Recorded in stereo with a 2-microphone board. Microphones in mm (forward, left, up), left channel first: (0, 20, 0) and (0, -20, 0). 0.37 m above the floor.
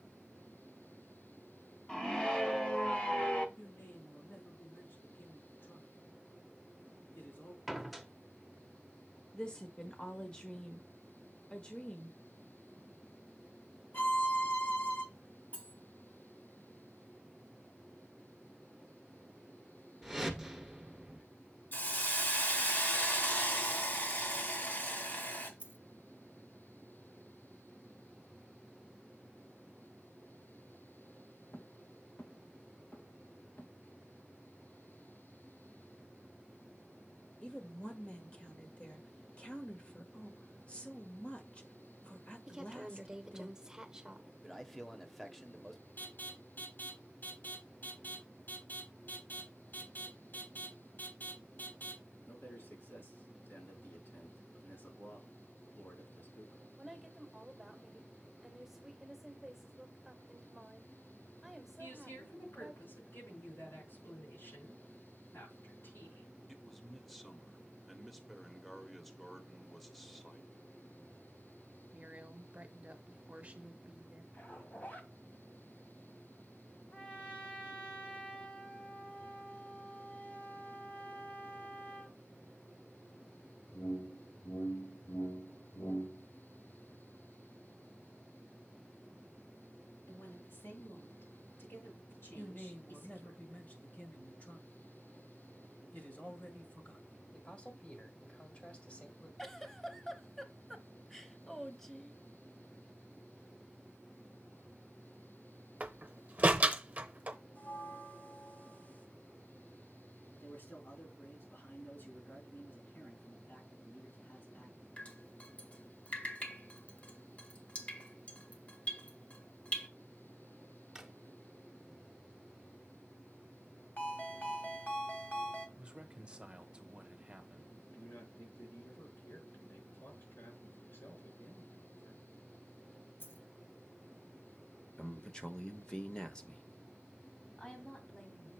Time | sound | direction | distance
1.9 | a scream | 20° left (ahead or behind) | 1.9 m
3.6 | a man speaking | 75° left (ahead or behind) | 4 m
7.7 | a door slam | centre (ahead or behind) | 0.9 m
9.3 | a woman speaking | 25° left (ahead or behind) | 1.2 m
13.9 | a violin | 65° left (ahead or behind) | 2.5 m
15.5 | cutlery clinking | 40° left (ahead or behind) | 1.4 m
20.0 | a whoosh | 5° right (ahead or behind) | 1.2 m
21.7 | a hiss | 60° left (ahead or behind) | 2 m
25.6 | a dropped coin | 35° right (ahead or behind) | 0.6 m
31.5 | footsteps | 75° left (ahead or behind) | 1.8 m
37.4 | a woman speaking | 35° left (ahead or behind) | 1.5 m
42.5 | a woman speaking | 15° right (ahead or behind) | 1.1 m
44.4 | a man speaking | 5° left (ahead or behind) | 1.1 m
46.0 | an alarm | 60° left (ahead or behind) | 3.5 m
52.3 | a man speaking | 70° left (ahead or behind) | 4 m
56.8 | a woman speaking | 5° right (ahead or behind) | 1.5 m
61.8 | a woman speaking | 75° left (ahead or behind) | 5 m
66.5 | a man speaking | 5° left (ahead or behind) | 1.2 m
71.9 | a woman speaking | 35° right (ahead or behind) | 1.0 m
74.3 | a zipper | 50° left (ahead or behind) | 2 m
76.9 | a trumpet | 45° left (ahead or behind) | 1.9 m
83.7 | a whoosh | 80° left | 1.3 m
90.1 | a woman speaking | 80° left | 5 m
92.3 | a man speaking | 45° left (ahead or behind) | 2 m
97.3 | a man speaking | 40° left (ahead or behind) | 1.8 m
99.4 | a giggle | 10° left (ahead or behind) | 0.8 m
105.8 | a door slam | 40° right (ahead or behind) | 0.7 m
107.5 | a bell | 50° left (ahead or behind) | 1.8 m
110.3 | a man speaking | 70° left (ahead or behind) | 3 m
115.0 | dripping | 35° left (ahead or behind) | 1.2 m
121.0 | a drawer | 15° right (ahead or behind) | 0.9 m
124.0 | a ringtone | 50° left (ahead or behind) | 1.5 m
125.8 | a man speaking | 30° right (ahead or behind) | 1.0 m
127.8 | a man speaking | 75° left (ahead or behind) | 3.5 m
133.2 | a dropped coin | 75° left (ahead or behind) | 2 m
135.0 | a man speaking | 20° left (ahead or behind) | 0.9 m
137.6 | a woman speaking | 25° left (ahead or behind) | 2 m